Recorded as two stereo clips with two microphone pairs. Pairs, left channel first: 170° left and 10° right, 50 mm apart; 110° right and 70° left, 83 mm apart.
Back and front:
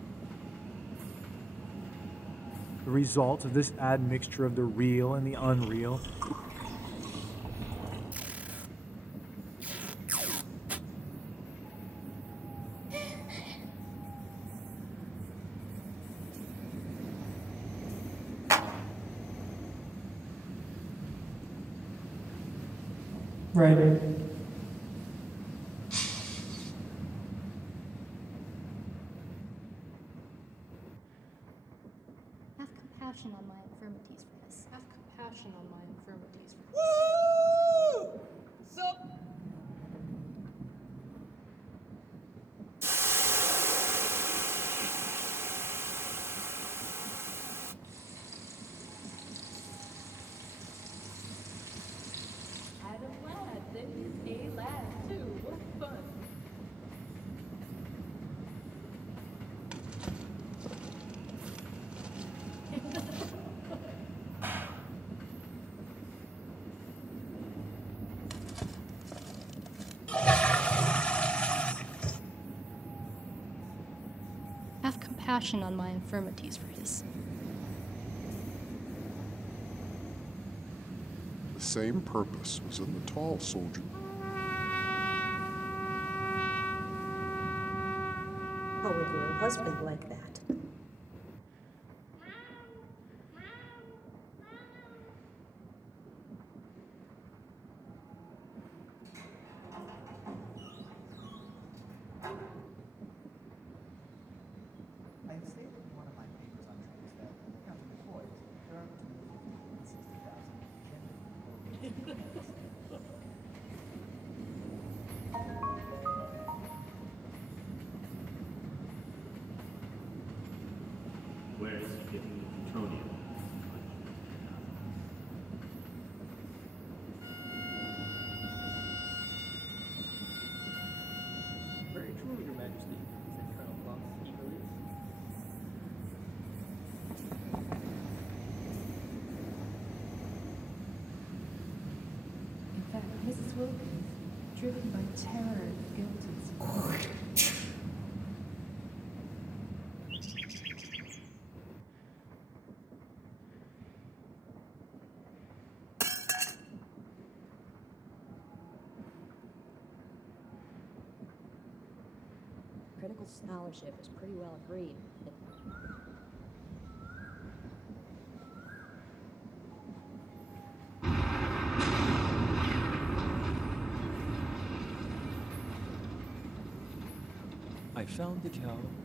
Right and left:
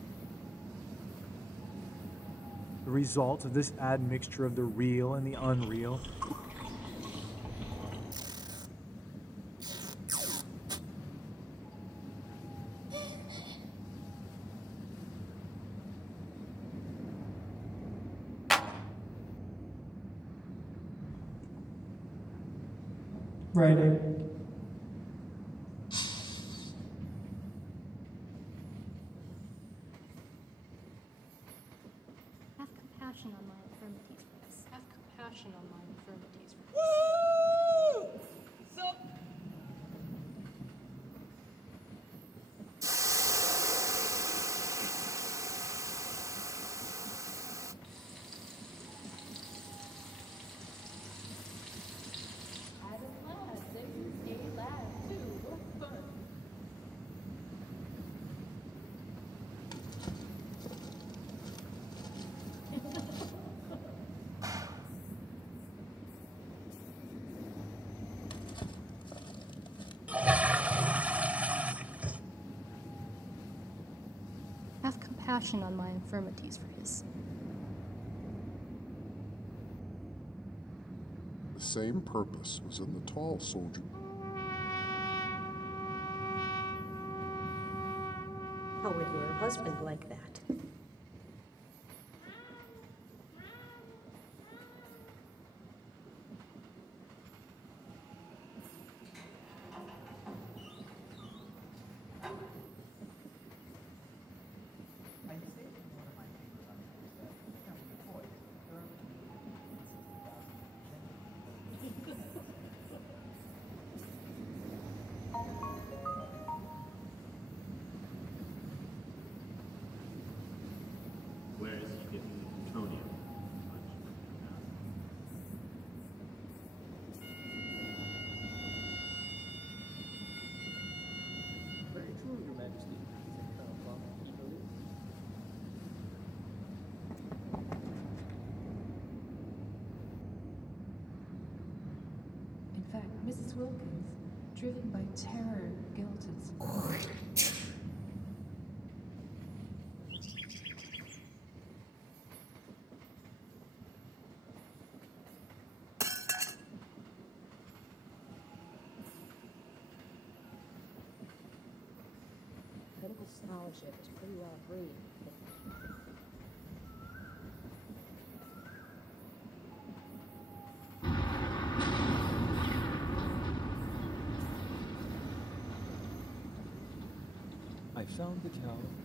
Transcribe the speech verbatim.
The result of this admixture of the real and the unreal writing. Have compassion on my infirmities for this. Have compassion on my infirmities for this. Woo! Sup? Compassion on my infirmities for his. The same purpose was in the tall soldier. How would your husband like that? Missus Wilkins, driven by terror and guilt and support. Critical scholarship is pretty well agreed. I found the cow.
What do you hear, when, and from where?
2.9 s a man speaking: 170° right, 0.5 m
5.3 s chewing: 10° right, 9.5 m
8.1 s tape being pulled: 50° left, 0.9 m
12.9 s a gasp: 50° left, 4 m
18.5 s a clap: 25° right, 1.4 m
21.1 s writing: 60° right, 8 m
25.9 s breaking glass: 115° right, 6.5 m
32.6 s a woman speaking: 5° left, 2 m
34.7 s a woman speaking: 15° right, 3 m
36.7 s a shout: 5° left, 1.6 m
39.0 s a sliding door: 75° right, 1.2 m
42.8 s a hiss: 25° left, 1.2 m
47.8 s frying: 30° right, 9.5 m
52.8 s a woman speaking: 75° right, 7.5 m
59.7 s a drawer: 80° right, 1.8 m
62.7 s a giggle: 85° right, 9 m
64.4 s a gunshot: 35° left, 1.5 m
68.3 s a drawer: 105° right, 2.5 m
70.1 s a toilet flushing: 125° left, 0.9 m
74.8 s a woman speaking: 70° left, 0.6 m
81.5 s a man speaking: 115° right, 0.7 m
83.9 s a trumpet: 135° right, 1.3 m
88.8 s a woman speaking: 10° right, 3 m
90.5 s a thud: 65° left, 0.6 m
92.1 s a cat meowing: 95° right, 7 m
99.0 s a sliding door: 20° right, 5.5 m
105.3 s a man speaking: 40° right, 6 m
111.7 s a giggle: 105° right, 5 m
115.3 s a ringtone: 40° right, 3.5 m
121.6 s a man speaking: 65° right, 9.5 m
127.2 s a violin: 5° right, 4 m
131.9 s a man speaking: 30° left, 2.5 m
137.1 s running footsteps: 65° right, 3 m; by 138.4 s 55° right, 3.5 m
142.7 s a woman speaking: 60° right, 5.5 m
146.6 s throat clearing: 15° left, 4.5 m
150.1 s a bird: 100° right, 7.5 m
156.0 s dishes clattering: 15° left, 0.7 m
163.0 s a woman speaking: 110° right, 0.8 m
165.4 s a bird: 70° right, 3.5 m
171.0 s an explosion: 95° right, 3 m
177.9 s a man speaking: 110° right, 0.7 m